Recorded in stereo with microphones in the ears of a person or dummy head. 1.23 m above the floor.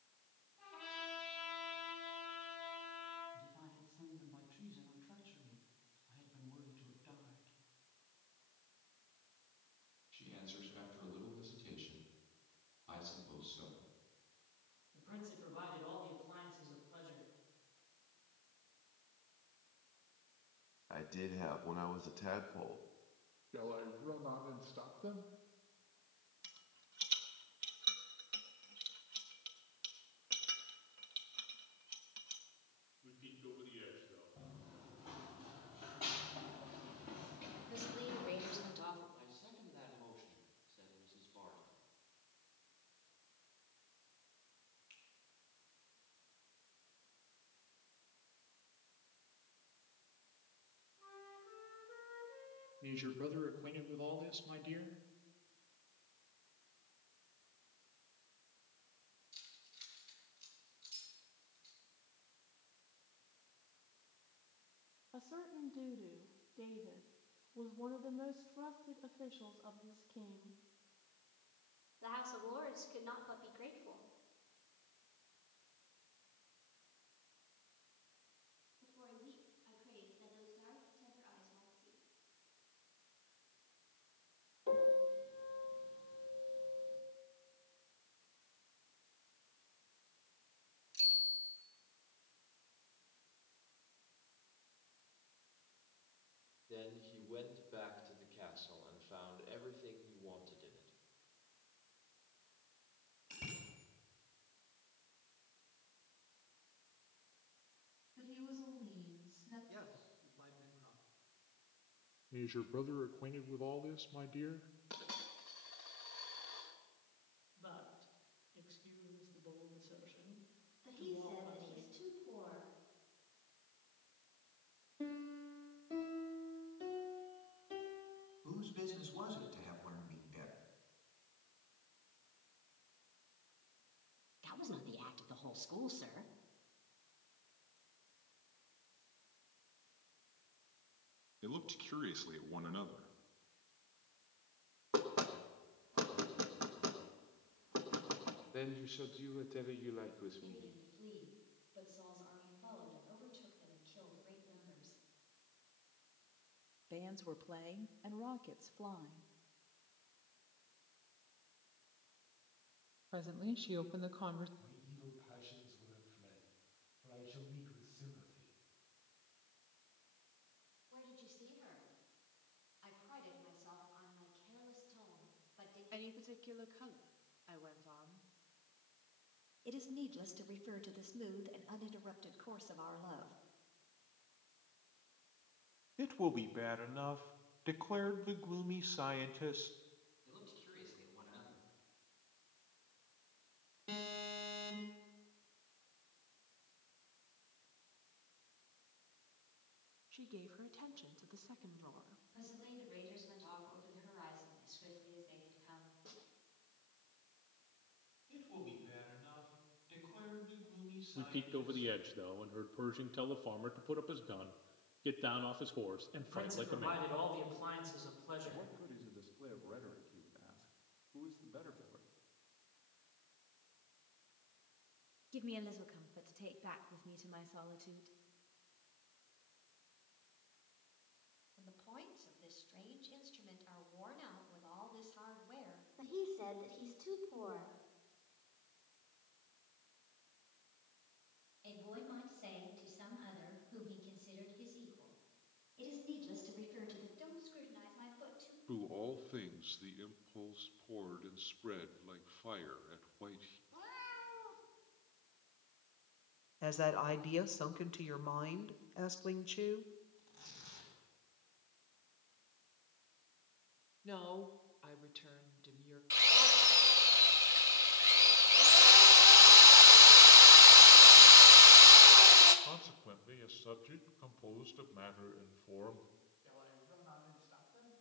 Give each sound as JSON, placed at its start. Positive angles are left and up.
{"t": 0.6, "sound": "a trumpet", "side_deg": 0, "distance_m": 9.5}
{"t": 3.3, "sound": "a woman speaking", "side_deg": -10, "distance_m": 8.0}
{"t": 10.1, "sound": "a man speaking", "side_deg": -30, "distance_m": 9.0}
{"t": 14.9, "sound": "a man speaking", "side_deg": -55, "distance_m": 6.5}
{"t": 20.9, "sound": "a man speaking", "side_deg": 35, "distance_m": 1.1}
{"t": 23.5, "sound": "a man speaking", "side_deg": -35, "distance_m": 1.3}
{"t": 26.4, "sound": "a rattle", "side_deg": -50, "distance_m": 1.1}
{"t": 33.0, "sound": "a man speaking", "side_deg": -40, "distance_m": 10.0}
{"t": 34.4, "sound": "running footsteps", "side_deg": -5, "distance_m": 2.5}
{"t": 37.7, "sound": "a woman speaking", "side_deg": -50, "distance_m": 4.0}
{"t": 39.1, "sound": "a man speaking", "side_deg": -45, "distance_m": 3.0}
{"t": 44.9, "sound": "a finger snap", "side_deg": -50, "distance_m": 5.5}
{"t": 51.0, "sound": "a flute", "side_deg": -5, "distance_m": 3.5}
{"t": 52.8, "sound": "a man speaking", "side_deg": -55, "distance_m": 1.7}
{"t": 59.3, "sound": "keys jangling", "side_deg": -50, "distance_m": 5.0}
{"t": 65.1, "sound": "a woman speaking", "side_deg": -20, "distance_m": 0.8}
{"t": 72.0, "sound": "a woman speaking", "side_deg": -80, "distance_m": 3.5}
{"t": 78.8, "sound": "a woman speaking", "side_deg": -50, "distance_m": 9.5}
{"t": 84.7, "sound": "a piano", "side_deg": -30, "distance_m": 4.5}
{"t": 90.9, "sound": "a bicycle bell", "side_deg": -65, "distance_m": 2.5}
{"t": 96.7, "sound": "a man speaking", "side_deg": -15, "distance_m": 3.0}
{"t": 103.3, "sound": "a bicycle bell", "side_deg": -40, "distance_m": 5.5}
{"t": 108.2, "sound": "a woman speaking", "side_deg": -10, "distance_m": 8.0}
{"t": 109.7, "sound": "a man speaking", "side_deg": -55, "distance_m": 2.5}
{"t": 112.3, "sound": "a man speaking", "side_deg": 20, "distance_m": 0.7}
{"t": 114.9, "sound": "a dropped coin", "side_deg": -65, "distance_m": 4.0}
{"t": 117.6, "sound": "a woman speaking", "side_deg": -60, "distance_m": 4.0}
{"t": 120.8, "sound": "a woman speaking", "side_deg": -35, "distance_m": 8.5}
{"t": 125.0, "sound": "a piano", "side_deg": -25, "distance_m": 2.5}
{"t": 128.4, "sound": "a man speaking", "side_deg": -45, "distance_m": 3.5}
{"t": 134.4, "sound": "a woman speaking", "side_deg": -65, "distance_m": 1.5}
{"t": 141.4, "sound": "a man speaking", "side_deg": -65, "distance_m": 0.7}
{"t": 144.9, "sound": "knocking", "side_deg": -65, "distance_m": 0.9}
{"t": 148.5, "sound": "a man speaking", "side_deg": 5, "distance_m": 1.0}
{"t": 150.4, "sound": "a woman speaking", "side_deg": -45, "distance_m": 6.0}
{"t": 156.9, "sound": "a woman speaking", "side_deg": -15, "distance_m": 0.6}
{"t": 163.1, "sound": "a woman speaking", "side_deg": -25, "distance_m": 0.7}
{"t": 164.6, "sound": "a man speaking", "side_deg": -10, "distance_m": 6.0}
{"t": 170.9, "sound": "a woman speaking", "side_deg": -70, "distance_m": 7.5}
{"t": 175.9, "sound": "a woman speaking", "side_deg": -15, "distance_m": 1.3}
{"t": 179.7, "sound": "a woman speaking", "side_deg": -30, "distance_m": 1.4}
{"t": 186.0, "sound": "a man speaking", "side_deg": -10, "distance_m": 0.7}
{"t": 190.2, "sound": "a man speaking", "side_deg": -55, "distance_m": 10.0}
{"t": 193.9, "sound": "an alarm", "side_deg": -30, "distance_m": 3.0}
{"t": 200.1, "sound": "a woman speaking", "side_deg": -80, "distance_m": 0.9}
{"t": 202.3, "sound": "a woman speaking", "side_deg": -20, "distance_m": 8.5}
{"t": 206.1, "sound": "a snare drum", "side_deg": -70, "distance_m": 3.0}
{"t": 208.3, "sound": "a man speaking", "side_deg": -30, "distance_m": 9.5}
{"t": 211.2, "sound": "a man speaking", "side_deg": -15, "distance_m": 0.6}
{"t": 216.2, "sound": "a man speaking", "side_deg": -85, "distance_m": 4.0}
{"t": 218.4, "sound": "a man speaking", "side_deg": -25, "distance_m": 1.6}
{"t": 225.3, "sound": "a woman speaking", "side_deg": -45, "distance_m": 0.8}
{"t": 231.6, "sound": "a woman speaking", "side_deg": 0, "distance_m": 2.5}
{"t": 236.0, "sound": "a woman speaking", "side_deg": -25, "distance_m": 2.5}
{"t": 241.6, "sound": "a woman speaking", "side_deg": -45, "distance_m": 7.0}
{"t": 245.8, "sound": "a woman speaking", "side_deg": -45, "distance_m": 8.5}
{"t": 247.2, "sound": "a woman speaking", "side_deg": -45, "distance_m": 6.5}
{"t": 248.7, "sound": "a man speaking", "side_deg": -5, "distance_m": 0.9}
{"t": 253.7, "sound": "a cat meowing", "side_deg": -60, "distance_m": 2.0}
{"t": 256.6, "sound": "a woman speaking", "side_deg": 35, "distance_m": 0.8}
{"t": 260.2, "sound": "tearing paper", "side_deg": -60, "distance_m": 4.0}
{"t": 264.0, "sound": "a woman speaking", "side_deg": 5, "distance_m": 1.3}
{"t": 266.1, "sound": "a drill", "side_deg": -15, "distance_m": 0.7}
{"t": 272.6, "sound": "a man speaking", "side_deg": 10, "distance_m": 1.3}
{"t": 276.4, "sound": "a man speaking", "side_deg": -25, "distance_m": 7.0}